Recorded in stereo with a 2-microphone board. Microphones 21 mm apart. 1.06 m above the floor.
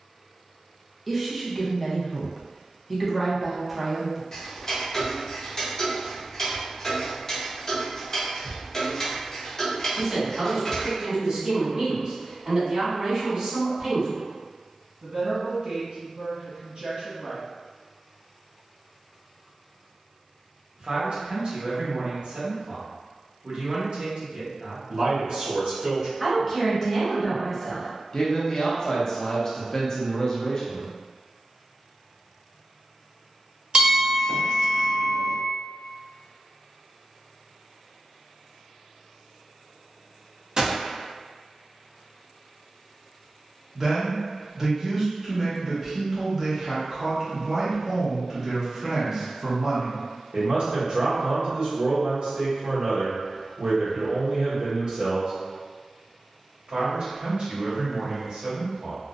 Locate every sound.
1.1 s a woman speaking: 5° right (ahead or behind), 0.6 m
4.3 s ticking: 20° left (ahead or behind), 0.6 m
10.0 s a man speaking: 45° right (ahead or behind), 1.4 m
15.0 s a woman speaking: 65° right (ahead or behind), 1.4 m
20.8 s a man speaking: 60° right (ahead or behind), 1.0 m
24.9 s a man speaking: 60° right (ahead or behind), 1.4 m
26.2 s a woman speaking: 10° left (ahead or behind), 1.0 m
28.1 s a man speaking: 30° left (ahead or behind), 0.6 m
33.7 s a bell: 50° right (ahead or behind), 1.3 m
40.6 s a gunshot: 35° right (ahead or behind), 0.6 m
43.8 s a man speaking: 20° right (ahead or behind), 0.9 m
50.3 s a man speaking: 50° right (ahead or behind), 1.0 m
56.7 s a man speaking: 60° right (ahead or behind), 1.3 m